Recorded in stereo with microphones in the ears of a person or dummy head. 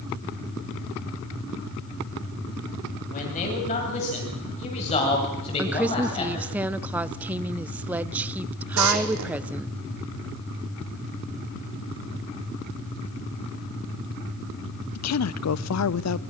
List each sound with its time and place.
3.1 s a man speaking: 40° left (ahead or behind), 8 m; by 6.5 s 25° left (ahead or behind), 7 m
5.6 s a woman speaking: 10° right (ahead or behind), 0.5 m
8.8 s a drill: 80° right, 3.5 m
14.9 s a woman speaking: 75° left (ahead or behind), 0.8 m